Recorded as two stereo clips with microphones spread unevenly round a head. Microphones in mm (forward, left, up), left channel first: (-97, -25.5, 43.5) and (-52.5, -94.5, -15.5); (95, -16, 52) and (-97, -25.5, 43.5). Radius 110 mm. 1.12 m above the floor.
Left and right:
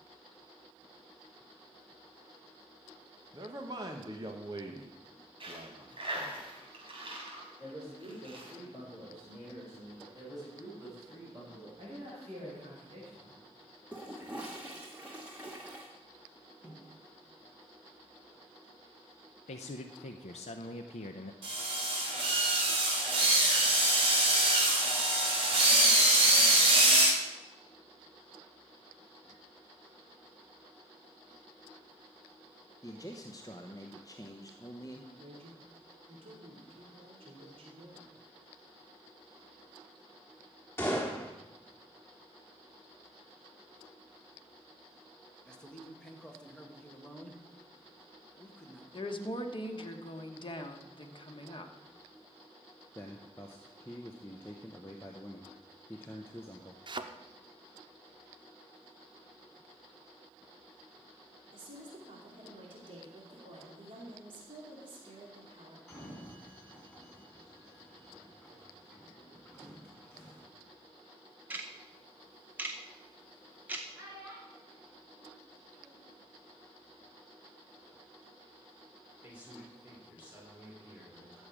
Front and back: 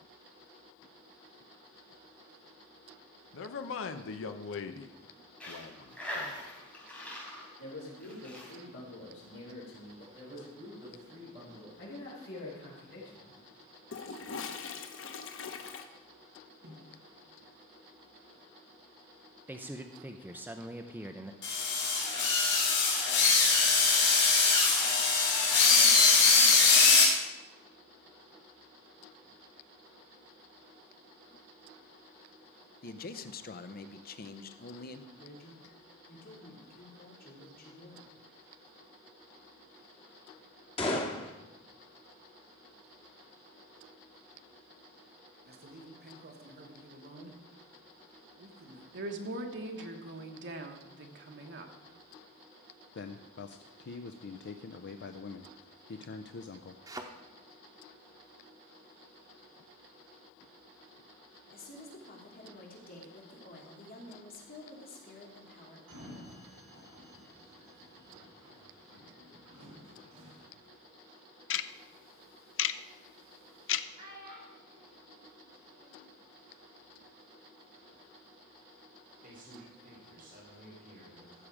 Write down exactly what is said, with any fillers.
Never mind the young lady. There was a group of three bungalows near to me. There was a group of three bungalows. I do not fear a contradiction. A suited figure suddenly appeared in the... The adjacent strata may be changed only in... As to leaving Pencroft and Herbert here alone, we could not... There is more danger going down than coming up. Then, whilst he was being taken away by the women, he turned to his uncle. As soon as the prophet had anointed David with the oil, the young man was filled with the spirit and power. A sweet figure suddenly appeared.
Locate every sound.
3.3 s a man speaking: 15° right, 0.8 m
5.4 s a dropped coin: 80° right, 4.5 m
7.6 s a man speaking: 5° left, 3.5 m
10.1 s a man speaking: 110° right, 6 m
11.8 s a man speaking: 30° right, 5.5 m
13.9 s a toilet flushing: 35° left, 0.9 m
16.6 s a snare drum: 140° right, 5 m
19.5 s a man speaking: 105° left, 0.5 m
21.4 s a drill: 25° right, 3 m
32.8 s a man speaking: 40° left, 0.8 m
35.2 s a man speaking: 40° right, 2.5 m
40.8 s a gunshot: 65° left, 1.1 m
45.5 s a man speaking: 145° right, 1.9 m
48.9 s a woman speaking: 165° left, 1.3 m
53.0 s a man speaking: 30° left, 0.6 m
56.9 s a thud: 110° right, 0.7 m
61.5 s a woman speaking: 40° right, 2.5 m
65.9 s a sliding door: 165° right, 5.5 m
71.5 s ticking: 5° right, 0.6 m
74.0 s a child speaking: 130° right, 6.5 m
79.2 s a man speaking: 130° right, 3 m